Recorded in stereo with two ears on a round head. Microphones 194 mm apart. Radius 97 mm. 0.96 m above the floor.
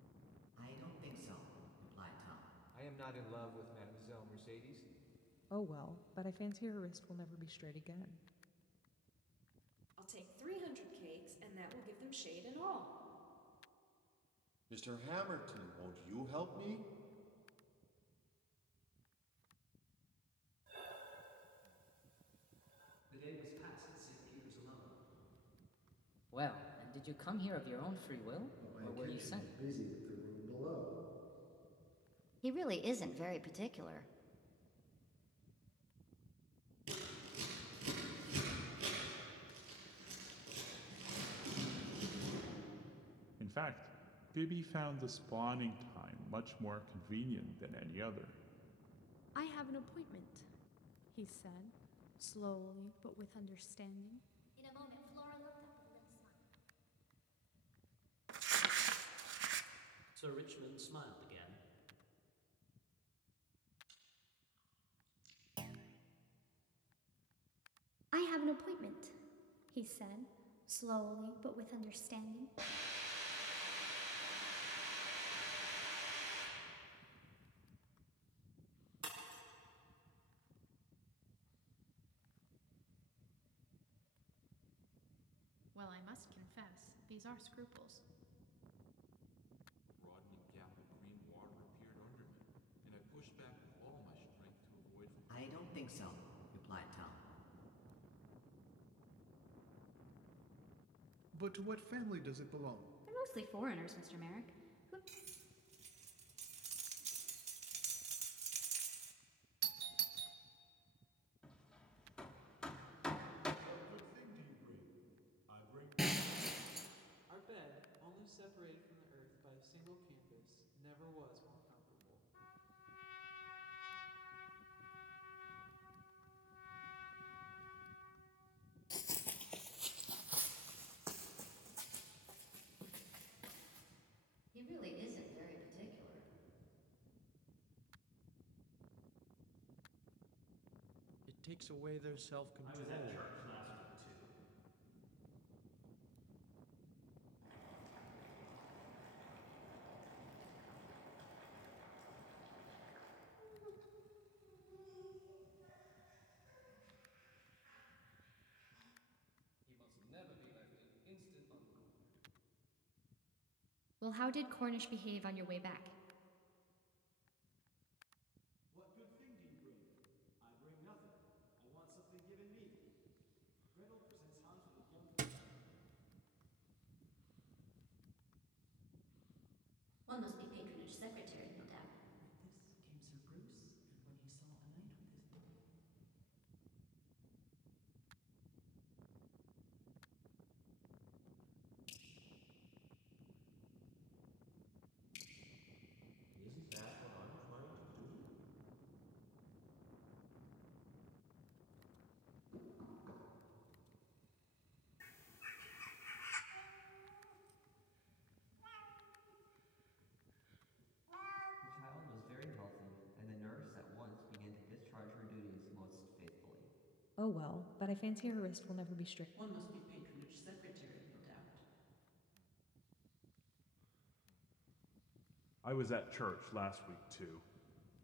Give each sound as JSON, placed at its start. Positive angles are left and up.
{"t": 0.6, "sound": "a man speaking", "side_deg": -70, "distance_m": 5.0}
{"t": 2.7, "sound": "a man speaking", "side_deg": 5, "distance_m": 3.0}
{"t": 5.5, "sound": "a woman speaking", "side_deg": 20, "distance_m": 0.6}
{"t": 10.0, "sound": "a woman speaking", "side_deg": -40, "distance_m": 2.5}
{"t": 14.7, "sound": "a man speaking", "side_deg": -30, "distance_m": 2.0}
{"t": 20.7, "sound": "breathing", "side_deg": -40, "distance_m": 2.0}
{"t": 23.1, "sound": "a man speaking", "side_deg": -85, "distance_m": 7.0}
{"t": 26.3, "sound": "a man speaking", "side_deg": 20, "distance_m": 1.7}
{"t": 28.6, "sound": "a man speaking", "side_deg": -60, "distance_m": 9.0}
{"t": 32.4, "sound": "a woman speaking", "side_deg": 0, "distance_m": 0.9}
{"t": 36.9, "sound": "scissors", "side_deg": -65, "distance_m": 7.5}
{"t": 43.4, "sound": "a man speaking", "side_deg": -15, "distance_m": 0.7}
{"t": 49.4, "sound": "a woman speaking", "side_deg": 50, "distance_m": 0.5}
{"t": 54.6, "sound": "a woman speaking", "side_deg": 80, "distance_m": 4.0}
{"t": 58.3, "sound": "crumpling", "side_deg": -55, "distance_m": 1.0}
{"t": 60.2, "sound": "a man speaking", "side_deg": -85, "distance_m": 2.5}
{"t": 63.9, "sound": "chewing", "side_deg": -70, "distance_m": 5.5}
{"t": 65.6, "sound": "a clunk", "side_deg": -20, "distance_m": 0.7}
{"t": 68.1, "sound": "a woman speaking", "side_deg": -40, "distance_m": 1.3}
{"t": 72.6, "sound": "a hiss", "side_deg": -30, "distance_m": 7.0}
{"t": 79.0, "sound": "breaking glass", "side_deg": -25, "distance_m": 6.0}
{"t": 85.8, "sound": "a woman speaking", "side_deg": -60, "distance_m": 1.4}
{"t": 89.9, "sound": "a man speaking", "side_deg": 80, "distance_m": 3.0}
{"t": 95.3, "sound": "a man speaking", "side_deg": 60, "distance_m": 2.5}
{"t": 101.3, "sound": "a man speaking", "side_deg": -45, "distance_m": 1.1}
{"t": 103.1, "sound": "a woman speaking", "side_deg": -5, "distance_m": 1.4}
{"t": 105.1, "sound": "cutlery clinking", "side_deg": -35, "distance_m": 1.5}
{"t": 109.6, "sound": "a doorbell", "side_deg": -50, "distance_m": 1.4}
{"t": 111.4, "sound": "hammering", "side_deg": 5, "distance_m": 1.9}
{"t": 113.6, "sound": "a man speaking", "side_deg": -80, "distance_m": 4.5}
{"t": 116.0, "sound": "breaking glass", "side_deg": 0, "distance_m": 2.0}
{"t": 117.3, "sound": "a woman speaking", "side_deg": -25, "distance_m": 3.0}
{"t": 122.3, "sound": "a trumpet", "side_deg": 60, "distance_m": 2.0}
{"t": 128.9, "sound": "running footsteps", "side_deg": 20, "distance_m": 1.0}
{"t": 134.5, "sound": "a woman speaking", "side_deg": -40, "distance_m": 6.0}
{"t": 141.3, "sound": "a man speaking", "side_deg": -55, "distance_m": 0.6}
{"t": 142.6, "sound": "a man speaking", "side_deg": -65, "distance_m": 8.0}
{"t": 147.4, "sound": "boiling", "side_deg": -65, "distance_m": 7.0}
{"t": 153.3, "sound": "laughter", "side_deg": -40, "distance_m": 7.5}
{"t": 159.7, "sound": "a man speaking", "side_deg": -20, "distance_m": 5.5}
{"t": 164.0, "sound": "a woman speaking", "side_deg": -40, "distance_m": 1.0}
{"t": 168.7, "sound": "a man speaking", "side_deg": -25, "distance_m": 7.0}
{"t": 175.2, "sound": "a thud", "side_deg": -40, "distance_m": 0.7}
{"t": 180.1, "sound": "a woman speaking", "side_deg": -60, "distance_m": 6.0}
{"t": 182.2, "sound": "a woman speaking", "side_deg": -45, "distance_m": 5.5}
{"t": 185.3, "sound": "a snare drum", "side_deg": -75, "distance_m": 7.0}
{"t": 191.9, "sound": "dripping", "side_deg": 70, "distance_m": 3.5}
{"t": 196.3, "sound": "a man speaking", "side_deg": -65, "distance_m": 3.5}
{"t": 202.5, "sound": "knocking", "side_deg": -70, "distance_m": 10.0}
{"t": 205.0, "sound": "a bird", "side_deg": 15, "distance_m": 1.2}
{"t": 206.5, "sound": "a cat meowing", "side_deg": -75, "distance_m": 2.5}
{"t": 211.6, "sound": "a man speaking", "side_deg": -5, "distance_m": 5.5}
{"t": 217.2, "sound": "a woman speaking", "side_deg": 25, "distance_m": 1.0}
{"t": 219.4, "sound": "a woman speaking", "side_deg": -40, "distance_m": 7.5}
{"t": 225.6, "sound": "a man speaking", "side_deg": 15, "distance_m": 0.6}